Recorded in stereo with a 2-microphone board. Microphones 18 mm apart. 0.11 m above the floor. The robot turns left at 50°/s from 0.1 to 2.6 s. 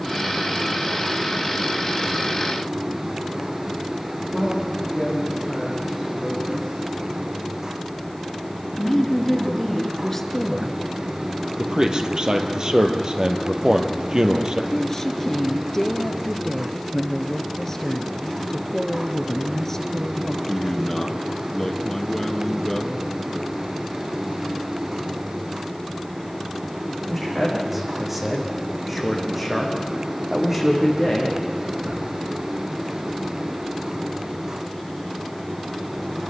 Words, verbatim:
The priest recited the service and performed the funeral ceremony. She came day after day when the work was done to quarrel with the master of Do you not like my well-known brother? Mister Evans, I said, short and sharp, I wish you a good day.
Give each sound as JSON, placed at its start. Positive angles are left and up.
{"t": 4.3, "sound": "a man speaking", "side_deg": -15, "distance_m": 7.5}
{"t": 8.8, "sound": "a woman speaking", "side_deg": 20, "distance_m": 1.8}
{"t": 11.6, "sound": "a man speaking", "side_deg": -40, "distance_m": 2.0}
{"t": 14.7, "sound": "a woman speaking", "side_deg": 25, "distance_m": 1.6}
{"t": 20.5, "sound": "a man speaking", "side_deg": 20, "distance_m": 1.3}
{"t": 27.1, "sound": "a man speaking", "side_deg": -5, "distance_m": 5.5}
{"t": 31.8, "sound": "a whoosh", "side_deg": -85, "distance_m": 6.0}